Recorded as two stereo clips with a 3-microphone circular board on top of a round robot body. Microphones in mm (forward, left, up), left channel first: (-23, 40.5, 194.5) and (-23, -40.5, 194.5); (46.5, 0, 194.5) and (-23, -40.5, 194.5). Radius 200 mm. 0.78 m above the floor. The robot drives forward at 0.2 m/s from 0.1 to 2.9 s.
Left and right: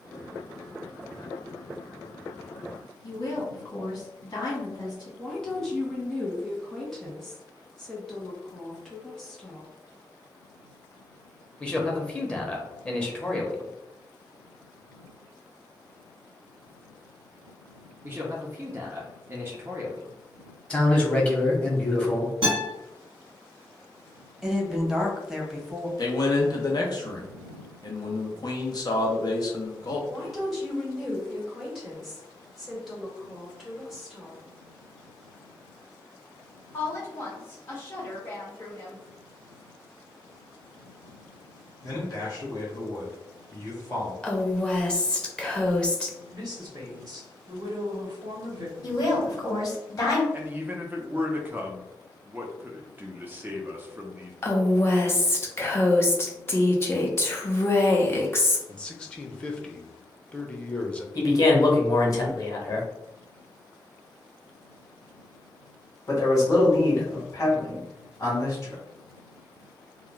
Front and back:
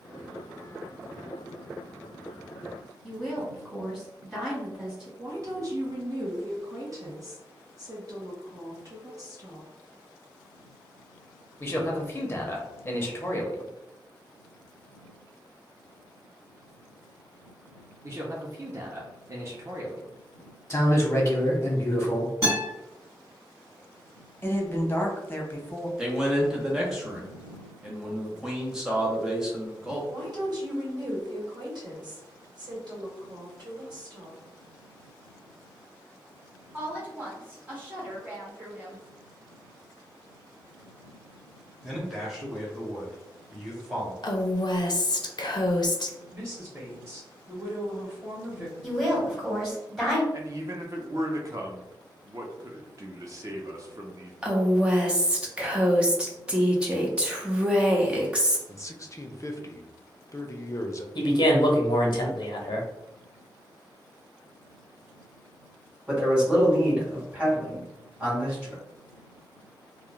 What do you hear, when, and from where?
3.0 s a woman speaking: 120° left, 1.8 m
5.2 s a woman speaking: 175° left, 1.0 m
11.6 s a man speaking: 30° left, 0.9 m
18.0 s a man speaking: 130° right, 0.8 m
20.7 s a man speaking: 30° left, 1.1 m
22.4 s a guitar: 80° right, 0.8 m
24.4 s a woman speaking: 10° right, 0.9 m
26.0 s a man speaking: 125° left, 0.8 m
30.1 s a woman speaking: straight behind, 1.5 m
36.7 s a woman speaking: 145° left, 1.4 m
41.8 s a man speaking: 120° left, 1.5 m
44.2 s a woman speaking: 15° left, 0.5 m
46.3 s a woman speaking: 100° right, 1.0 m
48.8 s a woman speaking: 120° left, 1.7 m
50.3 s a man speaking: 145° right, 0.8 m
54.4 s a woman speaking: 140° left, 0.9 m
58.7 s a man speaking: 20° left, 0.7 m
61.1 s a man speaking: 50° left, 0.9 m
66.1 s a man speaking: 135° left, 1.6 m